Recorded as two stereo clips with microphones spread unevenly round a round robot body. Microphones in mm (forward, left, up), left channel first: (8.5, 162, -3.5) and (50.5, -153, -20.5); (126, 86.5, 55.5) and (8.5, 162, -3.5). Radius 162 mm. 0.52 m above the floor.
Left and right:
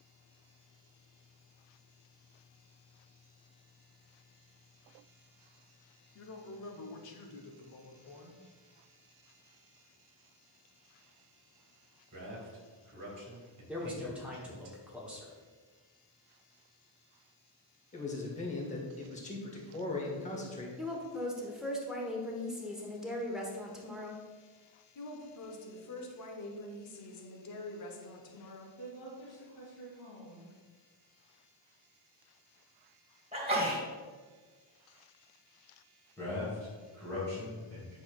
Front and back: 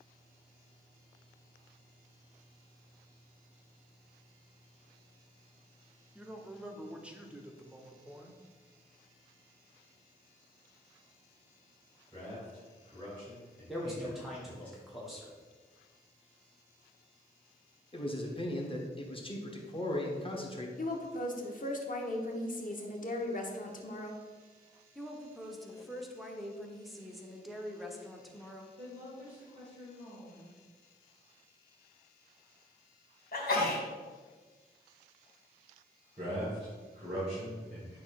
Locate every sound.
6.2 s a woman speaking: 110° left, 1.0 m; by 8.4 s 75° left, 1.9 m
12.1 s a man speaking: 130° right, 2.5 m
13.7 s a man speaking: 160° right, 1.3 m
17.9 s a man speaking: 30° left, 1.9 m
20.8 s a woman speaking: 5° left, 1.3 m
24.9 s a woman speaking: 75° left, 1.4 m
28.8 s a woman speaking: 120° left, 3.5 m
33.3 s a sneeze: 15° right, 2.5 m
36.2 s a man speaking: straight behind, 2.5 m